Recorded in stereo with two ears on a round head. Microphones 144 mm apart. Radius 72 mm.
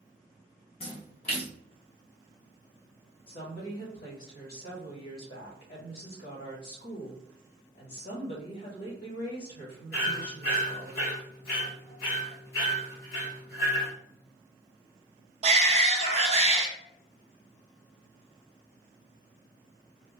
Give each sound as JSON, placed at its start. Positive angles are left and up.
{"t": 0.8, "sound": "a splash", "side_deg": 40, "distance_m": 0.7}
{"t": 3.3, "sound": "a woman speaking", "side_deg": 60, "distance_m": 1.4}
{"t": 9.9, "sound": "hammering", "side_deg": 65, "distance_m": 1.4}
{"t": 15.4, "sound": "a shout", "side_deg": -40, "distance_m": 0.5}